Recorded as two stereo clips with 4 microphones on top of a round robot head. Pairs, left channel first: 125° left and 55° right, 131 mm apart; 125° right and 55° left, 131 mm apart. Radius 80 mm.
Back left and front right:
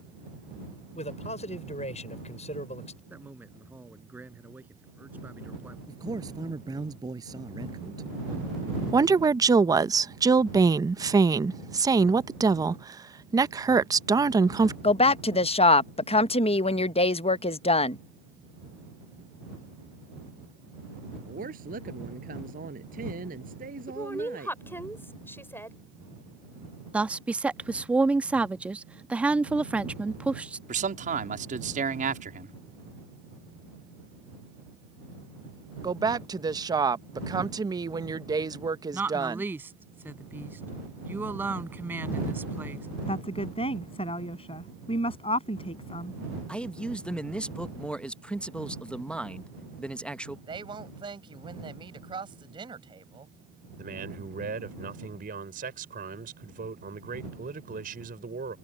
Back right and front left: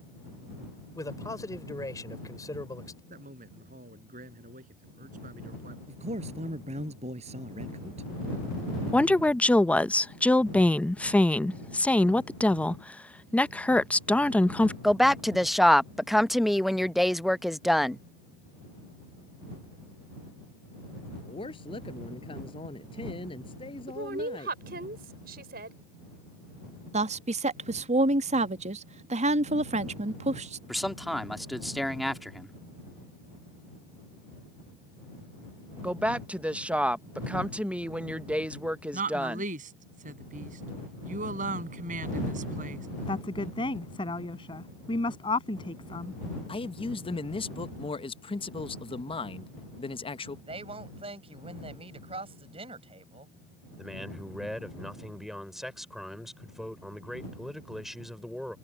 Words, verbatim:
With a positive duration of considerable extent. That moment in the hall when Gran had awakened him, urged Bobby to reply. Of course, Farmer Brown's boy saw Redcoat. Wonder where Jill was. Jill Bain, Fane, sane, what the devil. Neck hurts, darned uncomfortable. Go back to the shop, but come to me when your day's work is done. The worst looking one comes on at ten and stays all night. Good morning, Hopkins, she said. Thus, beset with swarming savages, the handful of Frenchmen pushed... For some time, I stood staring after him. Go back to the shop, but come to me when your day's work is Not done. Not in the least, said the beast. You alone command in this place. That's a good thing, said Alyosha. We must often take some. I have used them in this book more as principles of the mind than as actual... They won't thank you when they meet across the dinner table. The man who read of nothing beyond sex crimes could vote on the great political issues of the world.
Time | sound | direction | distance
0.9 | a man speaking | 165° left | ?
3.1 | a man speaking | 25° left | ?
5.9 | a man speaking | 10° left | ?
8.9 | a woman speaking | 60° right | ?
14.8 | a woman speaking | 140° left | ?
21.2 | a woman speaking | 75° right | ?
23.9 | a woman speaking | 55° left | ?
26.9 | a woman speaking | 30° left | ?
30.7 | a man speaking | 35° right | ?
35.8 | a woman speaking | 20° right | ?
38.9 | a woman speaking | 25° left | ?
43.1 | a woman speaking | straight behind | ?
46.5 | a man speaking | 150° right | ?
50.5 | a woman speaking | 5° left | ?
53.8 | a man speaking | 35° right | ?